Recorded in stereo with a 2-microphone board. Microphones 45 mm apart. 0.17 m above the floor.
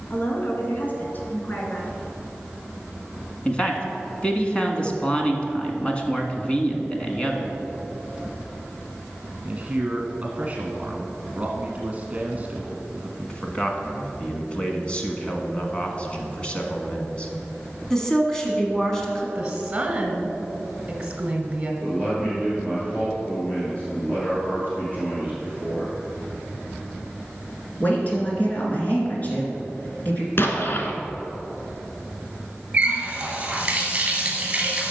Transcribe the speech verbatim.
Alone or with your husband? Inquired Rabbit. In fact, Bibby found the spawning time much more convenient than any other. And here, a fresh alarm brought me to a standstill. I'd forgotten the inflated suit held enough oxygen for several minutes. The silk should be washed. The sun! Exclaimed the echo. Let me use my helpful wings and let our hearts be joined as before. Wait till I get out my handkerchief. If you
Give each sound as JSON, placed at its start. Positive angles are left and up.
{"t": 0.1, "sound": "a woman speaking", "side_deg": 35, "distance_m": 1.2}
{"t": 3.5, "sound": "a man speaking", "side_deg": 25, "distance_m": 1.3}
{"t": 9.4, "sound": "a man speaking", "side_deg": -30, "distance_m": 1.5}
{"t": 13.2, "sound": "a man speaking", "side_deg": 25, "distance_m": 1.3}
{"t": 17.9, "sound": "a woman speaking", "side_deg": 10, "distance_m": 1.5}
{"t": 19.4, "sound": "a woman speaking", "side_deg": -15, "distance_m": 1.5}
{"t": 21.8, "sound": "a man speaking", "side_deg": 30, "distance_m": 3.0}
{"t": 27.8, "sound": "a woman speaking", "side_deg": 35, "distance_m": 2.5}
{"t": 30.4, "sound": "an explosion", "side_deg": 55, "distance_m": 1.0}
{"t": 32.7, "sound": "a running tap", "side_deg": -25, "distance_m": 1.8}